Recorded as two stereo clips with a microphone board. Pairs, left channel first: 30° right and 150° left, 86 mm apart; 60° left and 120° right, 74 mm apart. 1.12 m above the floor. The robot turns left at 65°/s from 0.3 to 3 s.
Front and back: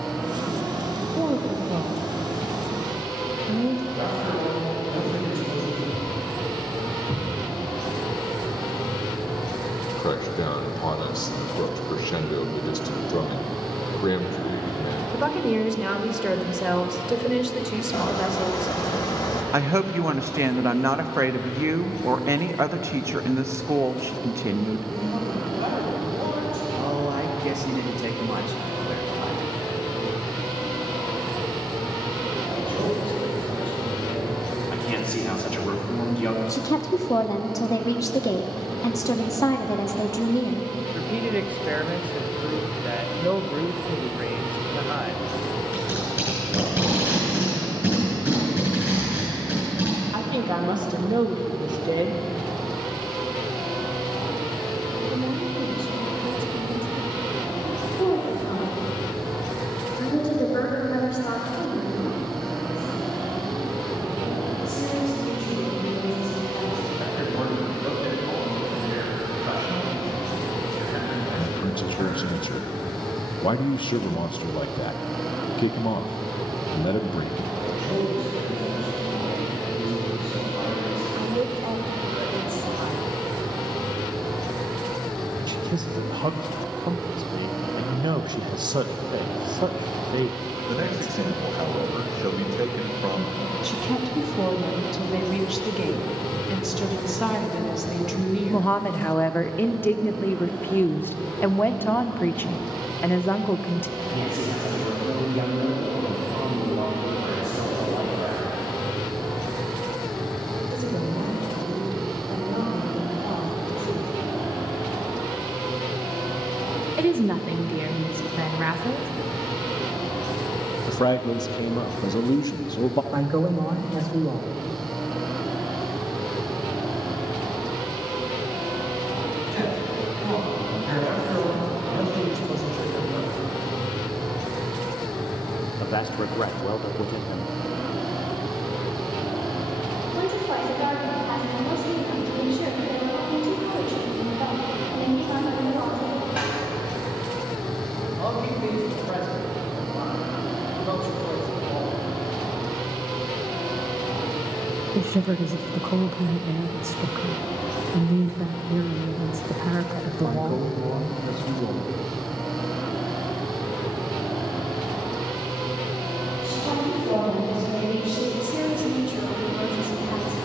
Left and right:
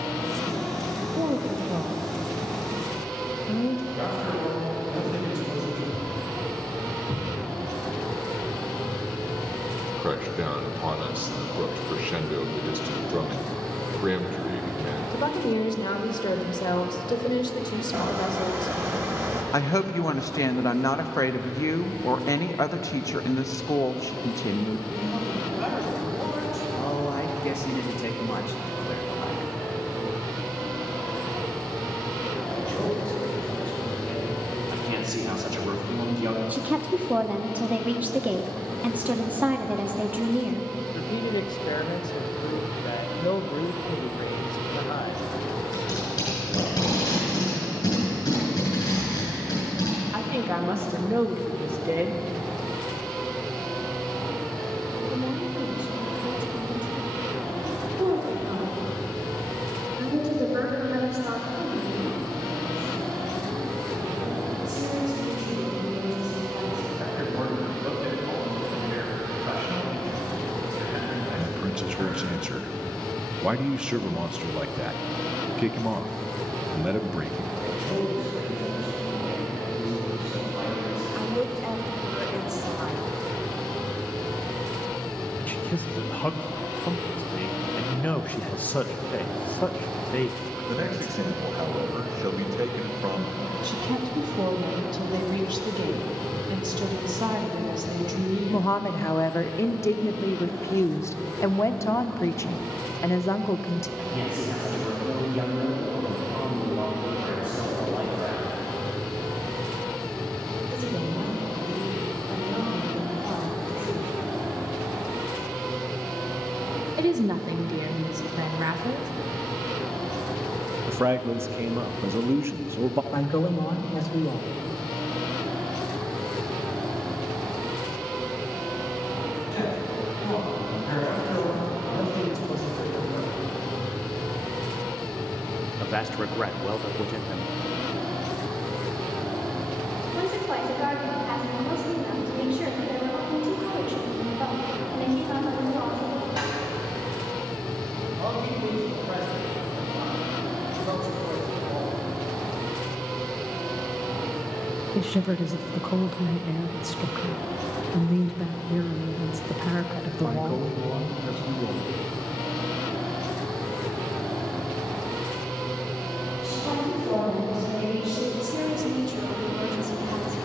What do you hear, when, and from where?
1.2 s a woman speaking: 130° right, 0.9 m; by 3.8 s 110° left, 0.9 m
3.9 s a man speaking: 160° left, 6.5 m
5.9 s a thud: 105° right, 3.5 m
10.0 s a man speaking: 55° right, 1.0 m
15.1 s a woman speaking: 70° left, 1.2 m
17.9 s a squeak: 70° right, 1.9 m
19.5 s a woman speaking: 95° left, 0.7 m
24.9 s a woman speaking: 150° left, 2.5 m
26.8 s a man speaking: 110° left, 1.8 m
32.5 s a man speaking: 130° left, 4.5 m
34.7 s a man speaking: 105° right, 2.5 m
36.5 s a woman speaking: 60° right, 0.8 m
40.9 s a man speaking: 80° left, 0.6 m
45.7 s tape being pulled: 90° left, 7 m
50.1 s a woman speaking: straight behind, 1.5 m
55.1 s a woman speaking: 165° left, 1.4 m
58.0 s a woman speaking: 85° right, 2 m
61.5 s a woman speaking: straight behind, 5.5 m
64.6 s a woman speaking: 115° right, 3 m
67.0 s a man speaking: 160° right, 5 m
71.3 s a man speaking: 45° right, 0.5 m
77.5 s a man speaking: 160° left, 5.5 m
81.2 s a woman speaking: 160° left, 1.6 m
85.4 s a man speaking: 125° left, 0.7 m
90.7 s a man speaking: 165° right, 1.2 m
93.6 s a woman speaking: 125° right, 1.7 m
98.5 s a woman speaking: 30° left, 0.6 m
104.0 s a man speaking: 170° left, 2.5 m
110.7 s a woman speaking: 170° left, 3 m
117.0 s a woman speaking: 145° right, 1.0 m
120.9 s a man speaking: 70° right, 0.6 m
123.1 s a man speaking: 105° left, 1.4 m
129.5 s a man speaking: 110° left, 6 m
131.0 s a man speaking: 100° left, 5 m
135.8 s a man speaking: 20° right, 0.7 m
140.2 s a woman speaking: 170° left, 4 m
146.4 s a snare drum: 135° right, 6 m
148.2 s a man speaking: 135° right, 5 m
154.9 s a woman speaking: 155° left, 0.6 m
160.2 s a man speaking: 165° left, 1.8 m
166.4 s a woman speaking: 155° left, 5.5 m
168.4 s a woman speaking: 135° right, 2.5 m